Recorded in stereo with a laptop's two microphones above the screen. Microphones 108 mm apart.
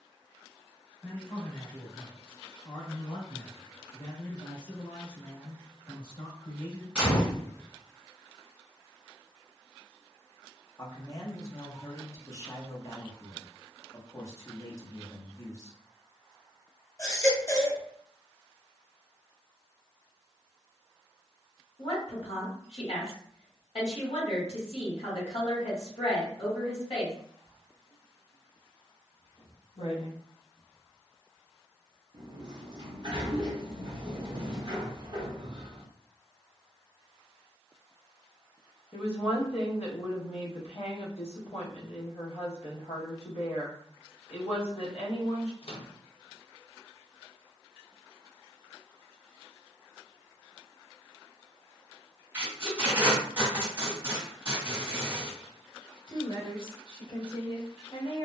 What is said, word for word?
Many other natural events are in like manner gathered by civilized man from stock created. Our command is now hurried to the Shiloh battlefield. Of course, too late to be of any use. What, Papa? She asked, and she wondered to see how the color had spread over his face. Ready. It was one thing that would have made the pang of disappointment in her husband harder to bear. It was that anyone... Two letters, she continued, and they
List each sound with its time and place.
1.0 s a man speaking: 45° left (ahead or behind), 1.1 m
7.0 s a gunshot: 15° right (ahead or behind), 1.6 m
10.8 s a man speaking: 30° left (ahead or behind), 0.8 m
17.0 s a baby crying: 25° left (ahead or behind), 1.0 m
21.8 s a woman speaking: 60° left (ahead or behind), 1.5 m
27.4 s writing: 70° left (ahead or behind), 0.6 m
32.1 s a sliding door: 45° right (ahead or behind), 0.8 m
38.9 s a woman speaking: 70° left (ahead or behind), 1.0 m
45.6 s a microwave: 65° left (ahead or behind), 0.5 m
52.3 s tape being pulled: 20° right (ahead or behind), 1.6 m
56.1 s a woman speaking: 50° left (ahead or behind), 1.1 m